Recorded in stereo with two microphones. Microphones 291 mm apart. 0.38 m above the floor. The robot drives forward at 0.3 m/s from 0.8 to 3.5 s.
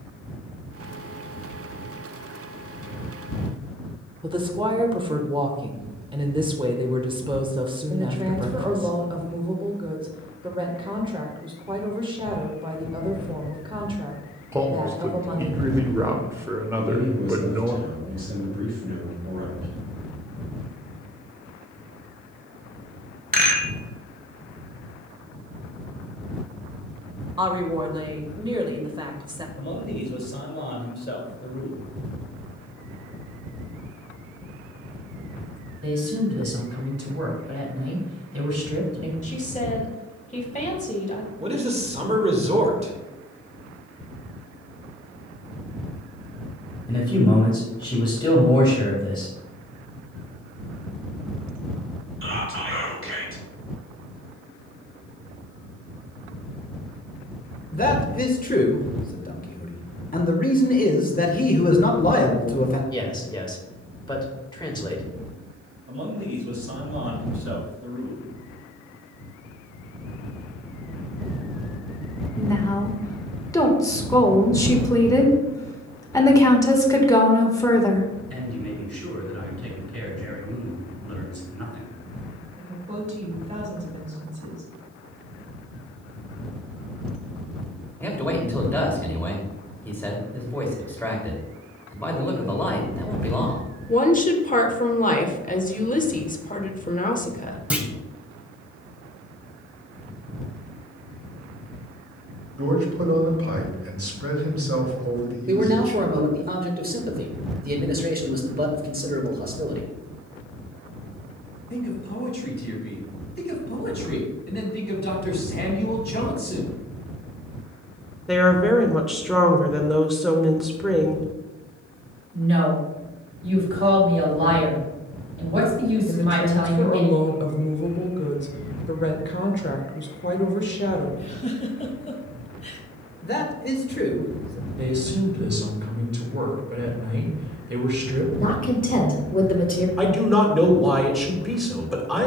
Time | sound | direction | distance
4.2 | a woman speaking | 15° right (ahead or behind) | 0.9 m
7.9 | a woman speaking | 15° right (ahead or behind) | 1.0 m
14.5 | a man speaking | 10° right (ahead or behind) | 0.8 m
16.8 | a man speaking | 45° right (ahead or behind) | 2 m
23.3 | a rattle | 30° right (ahead or behind) | 1.1 m
27.4 | a woman speaking | 15° right (ahead or behind) | 1.2 m
29.6 | a man speaking | 35° left (ahead or behind) | 2.5 m
35.8 | a man speaking | 55° right (ahead or behind) | 2.5 m
39.2 | a woman speaking | 25° left (ahead or behind) | 1.9 m
41.4 | a man speaking | 20° right (ahead or behind) | 1.1 m
46.9 | a man speaking | 15° left (ahead or behind) | 2 m
52.2 | whispering | 45° right (ahead or behind) | 1.7 m
57.7 | a man speaking | 30° left (ahead or behind) | 1.0 m
62.9 | a man speaking | 15° left (ahead or behind) | 1.2 m
65.9 | a man speaking | 50° right (ahead or behind) | 2.0 m
72.4 | a woman speaking | 10° left (ahead or behind) | 1.0 m
78.3 | a man speaking | 55° right (ahead or behind) | 3.5 m
82.6 | a woman speaking | 25° right (ahead or behind) | 2.5 m
88.0 | a man speaking | 10° left (ahead or behind) | 1.8 m
93.9 | a woman speaking | 25° left (ahead or behind) | 0.9 m
97.7 | a clunk | 5° right (ahead or behind) | 0.8 m
102.6 | a man speaking | 50° right (ahead or behind) | 1.7 m
105.5 | a man speaking | 30° right (ahead or behind) | 1.1 m
111.7 | a man speaking | 35° left (ahead or behind) | 2 m
118.3 | a woman speaking | centre (ahead or behind) | 0.8 m
122.3 | a woman speaking | 45° right (ahead or behind) | 3 m
126.1 | a woman speaking | 40° left (ahead or behind) | 1.0 m
131.2 | a giggle | 25° left (ahead or behind) | 1.0 m
133.2 | a man speaking | 35° left (ahead or behind) | 1.3 m
134.8 | a man speaking | 35° right (ahead or behind) | 1.3 m
138.3 | a woman speaking | 30° left (ahead or behind) | 1.1 m
140.0 | a man speaking | centre (ahead or behind) | 1.8 m